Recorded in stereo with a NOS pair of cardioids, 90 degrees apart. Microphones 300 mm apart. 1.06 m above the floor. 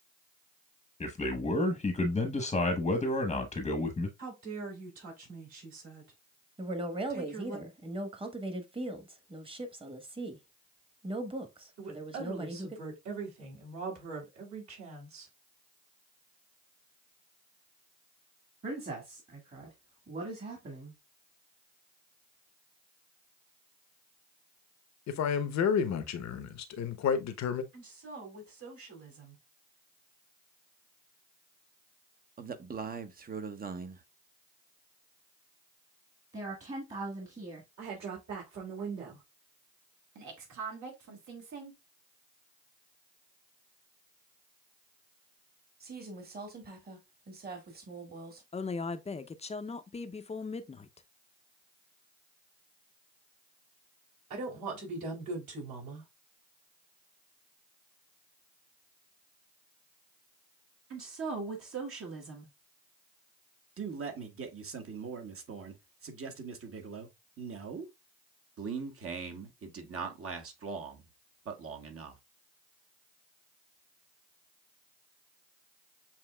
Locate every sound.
1.0 s a man speaking: 20° left, 0.9 m
4.2 s a woman speaking: 65° right, 4 m
6.6 s a woman speaking: 20° right, 1.2 m
11.8 s a woman speaking: 65° right, 3.5 m
18.6 s a man speaking: 35° right, 1.8 m
25.1 s a man speaking: 65° left, 0.9 m
27.7 s a woman speaking: 50° right, 2.5 m
32.4 s a man speaking: 30° right, 0.8 m
36.3 s a woman speaking: 25° right, 1.5 m
37.8 s a woman speaking: 70° right, 3 m
40.1 s a woman speaking: 70° right, 2 m
45.8 s a woman speaking: 35° right, 1.6 m
48.5 s a woman speaking: 20° left, 0.6 m
54.3 s a woman speaking: 70° right, 4 m
60.9 s a woman speaking: 45° right, 1.2 m
63.8 s a man speaking: 45° right, 1.3 m
68.6 s a man speaking: 50° right, 1.3 m